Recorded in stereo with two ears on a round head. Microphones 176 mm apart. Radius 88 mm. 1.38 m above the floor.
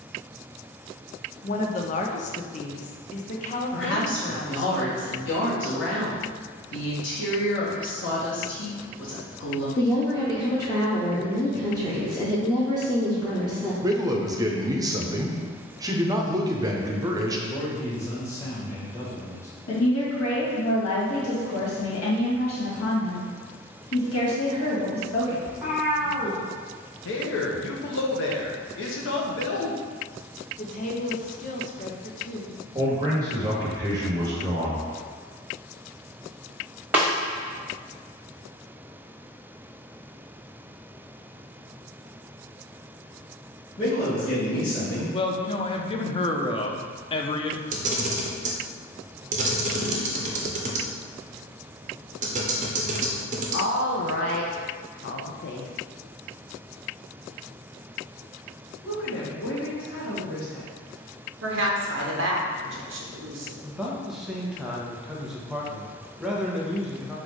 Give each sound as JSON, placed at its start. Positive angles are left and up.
{"t": 1.4, "sound": "a woman speaking", "side_deg": 35, "distance_m": 0.6}
{"t": 3.7, "sound": "a woman speaking", "side_deg": 65, "distance_m": 1.6}
{"t": 9.8, "sound": "a woman speaking", "side_deg": 15, "distance_m": 0.7}
{"t": 13.8, "sound": "a man speaking", "side_deg": -20, "distance_m": 0.6}
{"t": 17.5, "sound": "a man speaking", "side_deg": 15, "distance_m": 1.3}
{"t": 19.7, "sound": "a woman speaking", "side_deg": 85, "distance_m": 2.0}
{"t": 25.5, "sound": "a cat meowing", "side_deg": -5, "distance_m": 1.7}
{"t": 27.1, "sound": "a man speaking", "side_deg": 70, "distance_m": 0.8}
{"t": 30.6, "sound": "a woman speaking", "side_deg": 40, "distance_m": 0.7}
{"t": 32.8, "sound": "a man speaking", "side_deg": -20, "distance_m": 1.4}
{"t": 36.9, "sound": "a snare drum", "side_deg": -10, "distance_m": 1.5}
{"t": 43.8, "sound": "a man speaking", "side_deg": 35, "distance_m": 1.8}
{"t": 45.1, "sound": "a man speaking", "side_deg": 25, "distance_m": 0.5}
{"t": 47.7, "sound": "a camera shutter", "side_deg": -40, "distance_m": 0.6}
{"t": 53.5, "sound": "a woman speaking", "side_deg": 60, "distance_m": 0.5}
{"t": 58.8, "sound": "a woman speaking", "side_deg": 70, "distance_m": 1.7}
{"t": 61.4, "sound": "a woman speaking", "side_deg": -65, "distance_m": 1.0}
{"t": 63.6, "sound": "a man speaking", "side_deg": 0, "distance_m": 0.8}